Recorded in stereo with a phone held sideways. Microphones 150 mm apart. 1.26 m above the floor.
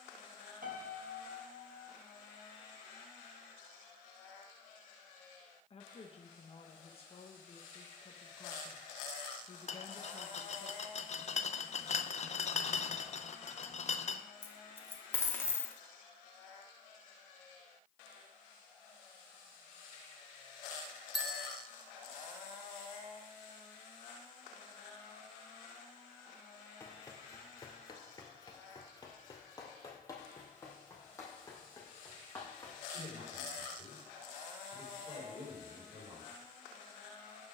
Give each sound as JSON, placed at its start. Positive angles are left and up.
{"t": 0.6, "sound": "a piano", "side_deg": -70, "distance_m": 1.9}
{"t": 5.7, "sound": "a woman speaking", "side_deg": 40, "distance_m": 1.2}
{"t": 9.7, "sound": "a rattle", "side_deg": 50, "distance_m": 0.6}
{"t": 14.4, "sound": "a dropped coin", "side_deg": 15, "distance_m": 1.1}
{"t": 21.1, "sound": "a bell", "side_deg": -5, "distance_m": 1.0}
{"t": 26.8, "sound": "running footsteps", "side_deg": 15, "distance_m": 1.5}
{"t": 32.9, "sound": "a man speaking", "side_deg": -40, "distance_m": 5.5}